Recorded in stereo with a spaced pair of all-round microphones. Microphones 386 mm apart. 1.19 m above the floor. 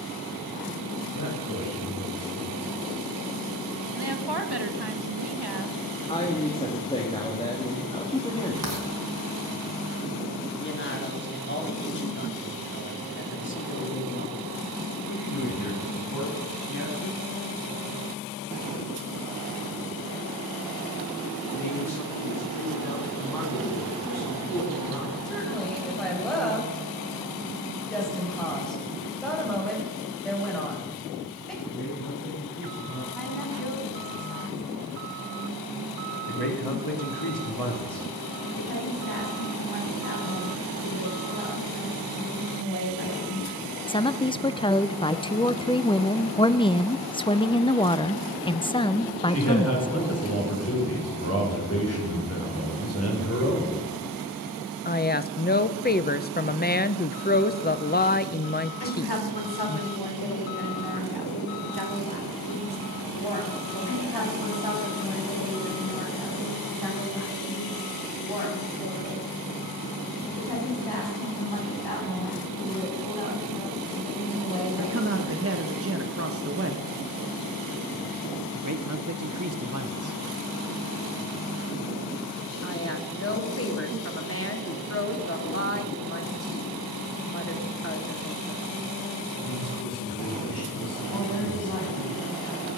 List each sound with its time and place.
1.1 s a man speaking: 55° left (ahead or behind), 5 m
3.9 s a woman speaking: 80° right, 1.5 m
6.1 s a man speaking: 15° left (ahead or behind), 2 m
8.6 s writing: 55° right (ahead or behind), 4 m
10.6 s a man speaking: 30° left (ahead or behind), 3 m
15.0 s a man speaking: 55° left (ahead or behind), 8.5 m
21.4 s a man speaking: 75° left (ahead or behind), 9 m
25.2 s a woman speaking: centre (ahead or behind), 5.5 m
31.6 s a man speaking: 70° left (ahead or behind), 7.5 m
33.1 s a woman speaking: 65° left (ahead or behind), 8 m
36.3 s a man speaking: 75° left (ahead or behind), 2.5 m
38.4 s a woman speaking: 75° left (ahead or behind), 9.5 m
43.9 s a woman speaking: 15° left (ahead or behind), 0.6 m
49.3 s a man speaking: 40° left (ahead or behind), 5.5 m
54.9 s a woman speaking: 25° left (ahead or behind), 0.6 m
58.8 s a woman speaking: 75° left (ahead or behind), 4.5 m
63.9 s a woman speaking: 75° left (ahead or behind), 8.5 m
70.2 s a woman speaking: 85° left, 9 m
74.8 s a man speaking: 35° right (ahead or behind), 1.0 m
78.5 s a man speaking: 50° right (ahead or behind), 1.0 m
82.6 s a woman speaking: 35° left (ahead or behind), 2.5 m
89.4 s a man speaking: 80° left, 10 m
91.1 s a woman speaking: 80° left, 8.5 m